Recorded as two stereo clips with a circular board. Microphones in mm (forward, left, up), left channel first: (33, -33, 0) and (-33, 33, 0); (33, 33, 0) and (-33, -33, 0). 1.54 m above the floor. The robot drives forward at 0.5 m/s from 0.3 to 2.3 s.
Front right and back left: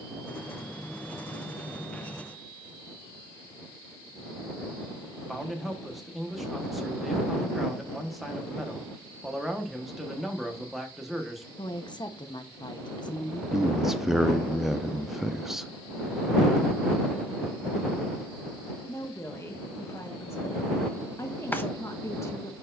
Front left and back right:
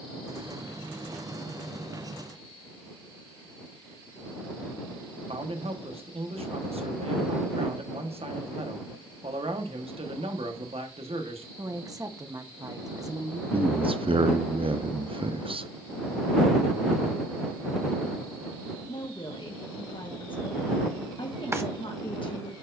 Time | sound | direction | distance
5.3 | a man speaking | 135° right | 1.3 m
11.6 | a woman speaking | 80° right | 0.9 m
13.5 | a man speaking | 140° right | 0.6 m
18.9 | a woman speaking | 15° left | 1.5 m
21.5 | a drawer | 95° right | 0.7 m